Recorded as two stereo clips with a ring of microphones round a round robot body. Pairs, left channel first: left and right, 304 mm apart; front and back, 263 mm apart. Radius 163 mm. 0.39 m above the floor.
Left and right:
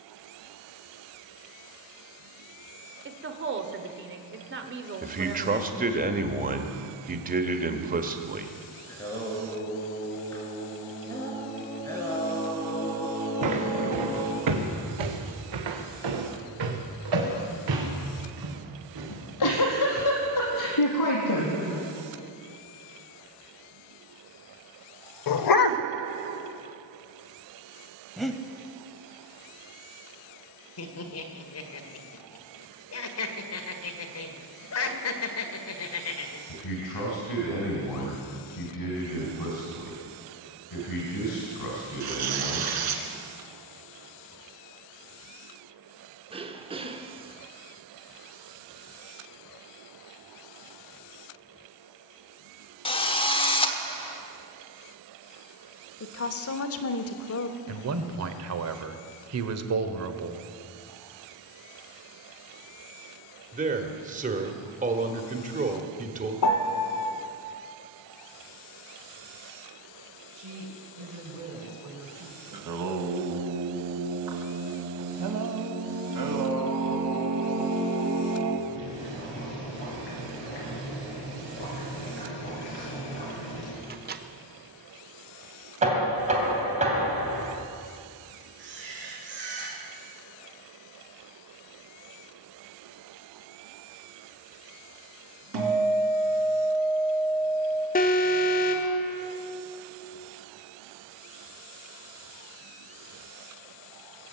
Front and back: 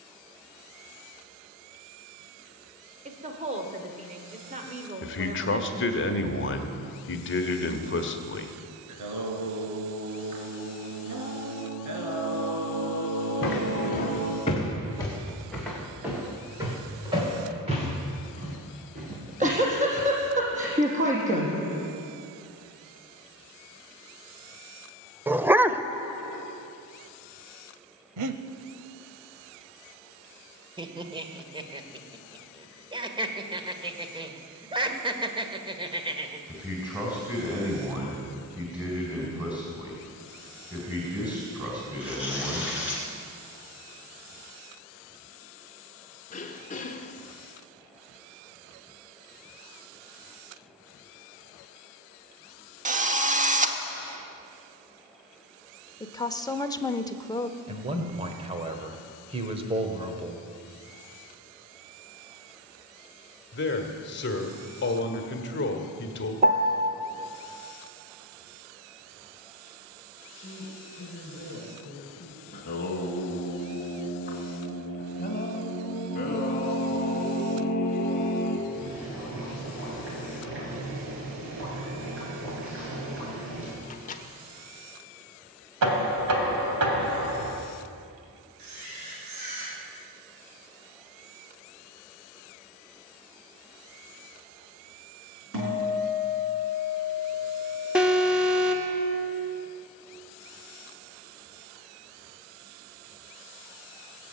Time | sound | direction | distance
3.0 | a woman speaking | 125° right | 1.6 m
5.0 | a man speaking | 35° right | 1.2 m
8.9 | singing | 170° left | 3 m
13.4 | footsteps | 55° right | 2.0 m
19.1 | a giggle | 120° left | 4 m
25.3 | a dog barking | 95° left | 0.7 m
28.2 | breathing | straight behind | 0.9 m
30.8 | laughter | 110° left | 1.8 m
36.5 | a man speaking | 95° left | 3.5 m
42.0 | tearing paper | 95° right | 1.8 m
46.3 | throat clearing | 30° right | 1.1 m
52.9 | a drill | 150° left | 1.1 m
56.0 | a woman speaking | 70° left | 1.1 m
57.7 | a man speaking | 115° right | 1.3 m
63.5 | a man speaking | 35° right | 1.6 m
66.4 | a piano | 125° left | 2.5 m
70.3 | a woman speaking | 70° right | 5.5 m
72.5 | singing | 60° right | 1.4 m
78.7 | boiling | 145° left | 8 m
83.8 | a microwave | 45° right | 1.0 m
85.8 | knocking | 155° right | 3 m
88.6 | a camera shutter | 145° right | 5 m
95.5 | a guitar | 135° right | 4 m
98.0 | an alarm | 95° left | 1.9 m